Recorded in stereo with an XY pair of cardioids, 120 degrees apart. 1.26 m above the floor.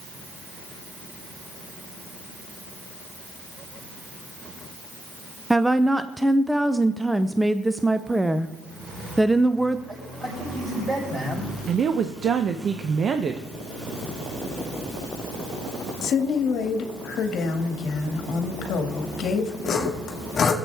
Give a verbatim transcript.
Have I not ten thousand times made this my prayer, that in the word... I, I think he's in bed, ma'am. And it was done as he commanded. Sidney laid her down again on the pillow, gave her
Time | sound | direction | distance
5.5 | a woman speaking | 5° right | 0.5 m
9.9 | a man speaking | 25° right | 6.5 m
11.7 | a woman speaking | 40° right | 0.6 m
16.0 | a woman speaking | 60° left | 2.0 m
19.6 | sawing | 40° left | 1.9 m